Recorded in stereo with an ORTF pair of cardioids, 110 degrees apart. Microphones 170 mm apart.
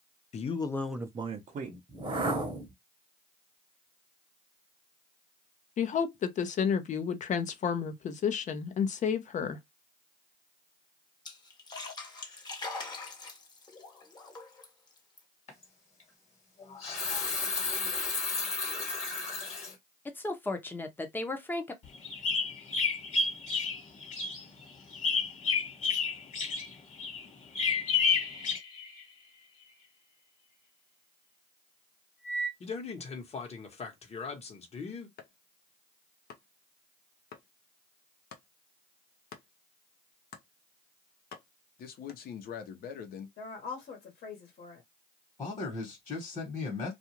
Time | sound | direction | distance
0.3 | a man speaking | 40° left | 0.7 m
1.9 | a whoosh | 30° right | 1.0 m
5.8 | a woman speaking | 45° left | 0.7 m
11.2 | a splash | 25° left | 1.0 m
15.5 | a running tap | 40° left | 1.4 m
20.1 | a woman speaking | 10° left | 0.8 m
21.8 | a bird | 40° left | 1.6 m
27.6 | a bird | 45° left | 1.5 m
32.6 | a man speaking | 35° left | 1.1 m
35.2 | chopping | 65° left | 0.7 m
41.8 | a man speaking | 60° left | 0.9 m
43.4 | a woman speaking | 60° left | 1.2 m
45.4 | a man speaking | 30° left | 1.3 m